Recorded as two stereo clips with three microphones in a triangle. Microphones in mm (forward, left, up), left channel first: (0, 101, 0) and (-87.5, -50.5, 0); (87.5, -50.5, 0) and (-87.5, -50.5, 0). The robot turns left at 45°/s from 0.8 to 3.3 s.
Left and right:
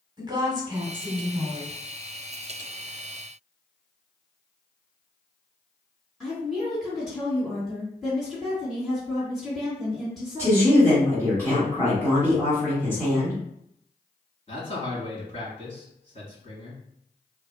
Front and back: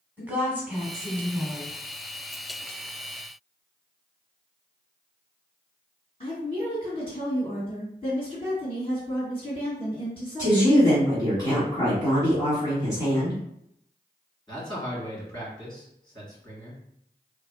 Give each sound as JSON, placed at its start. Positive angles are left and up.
{"t": 0.2, "sound": "a woman speaking", "azimuth_deg": -110, "distance_m": 1.1}
{"t": 6.2, "sound": "a woman speaking", "azimuth_deg": -30, "distance_m": 1.9}
{"t": 10.4, "sound": "a woman speaking", "azimuth_deg": 10, "distance_m": 1.5}
{"t": 14.5, "sound": "a man speaking", "azimuth_deg": 45, "distance_m": 1.9}